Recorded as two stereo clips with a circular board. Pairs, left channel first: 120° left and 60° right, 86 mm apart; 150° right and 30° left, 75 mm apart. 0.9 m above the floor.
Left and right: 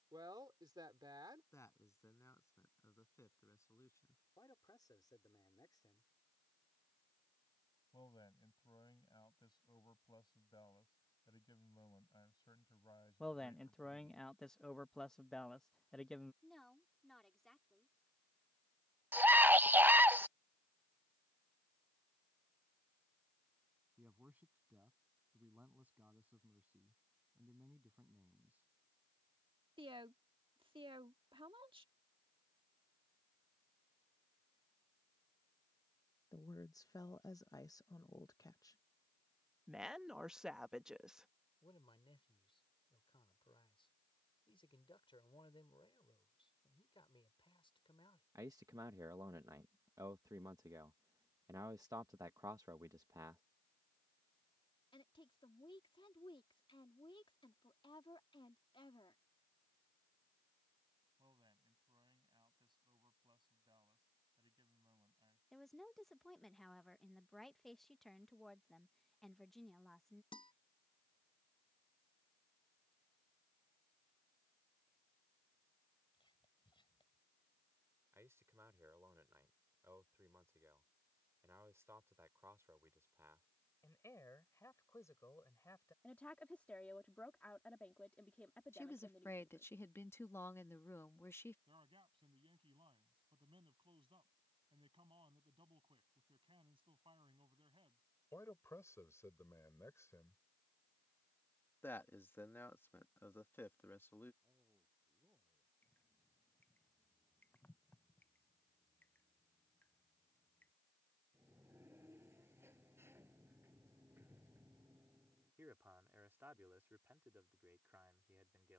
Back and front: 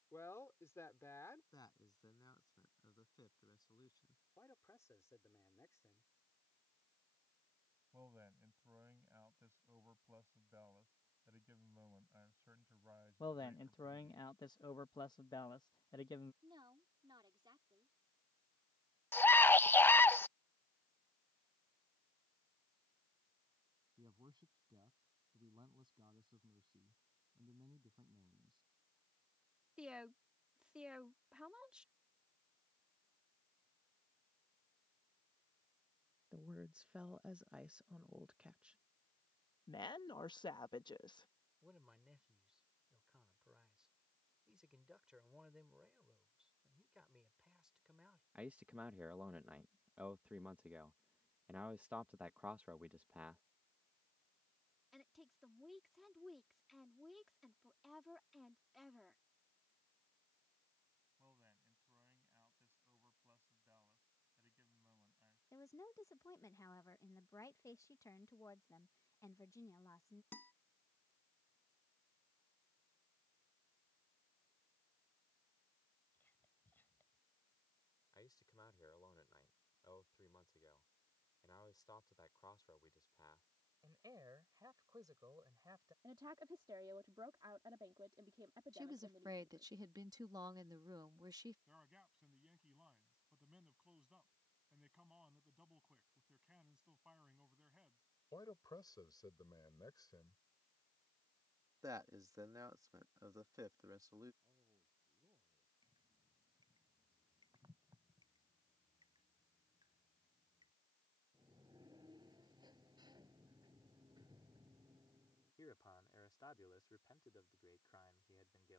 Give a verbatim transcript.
Well, is that bad? That is the announcement of the fifth resolution. Quite oppressive, said the man next him. Well then, in throwing out this overplus of ballast, at a given moment, I am certain to rise... Well then, in throwing out this overplus of ballast, at a given... No, not exactly. We have worshipped Death, the relentless goddess of mercy, under many different names. Theo... Theo... how much? The words fell as ice on Old Ketch. Men are savages. One of my nephews, Elkanah Price, he's a conductor on one of them railroads, and he got me a pass to come out here. I used to come out here alone at night, oh, three months ago, and I always stopped at that crossroad we just passed. And it takes them weeks and weeks and weeks and forever and ever. Well then, in throwing out this overplus of ballast, at a given moment, I... There was no disappointment, however, in the bright face she turned towards them, and Virginia lost... N I used to come out here alone at night, oh, three months ago, and I always stopped at that crossroad we just passed. An air, half quizzical and half... An attack of hysteria which broke out at a banquet and became epidemic. She was afraid that she had been too long in the room where she... There are gaps in the Yankee lines, but the men have closed up, and they come on at the double quick with their cannons still firing over their heads. Quite oppressive, said the man next him. That is the announcement of the fifth resolution. Oh, Lord. Hereupon Aristobulus repented of the great crime he had been guilty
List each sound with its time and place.
0.1 s a woman speaking: 95° right
1.5 s a man speaking: 175° left
4.4 s a man speaking: 160° left
7.9 s a man speaking: 85° left
13.2 s a man speaking: 160° right
16.4 s a woman speaking: 35° left
19.1 s a scream: 110° right
24.0 s a man speaking: 15° left
29.8 s a woman speaking: 50° right
36.3 s a woman speaking: 100° left
39.7 s a woman speaking: 140° right
41.6 s a man speaking: 110° left
48.4 s a man speaking: 35° right
54.9 s a woman speaking: 120° left
61.2 s a man speaking: 30° right
65.5 s a woman speaking: 155° right
70.3 s a guitar: 145° left
76.1 s whispering: 145° left
78.1 s a man speaking: 120° right
83.8 s a man speaking: 65° left
86.0 s a woman speaking: 50° left
88.7 s a woman speaking: 60° left
91.7 s a man speaking: 50° right
98.3 s a man speaking: straight behind
101.8 s a man speaking: 60° left
104.4 s a man speaking: 10° left
105.8 s dripping: 50° left
111.3 s a sliding door: 5° left
115.6 s a man speaking: 125° right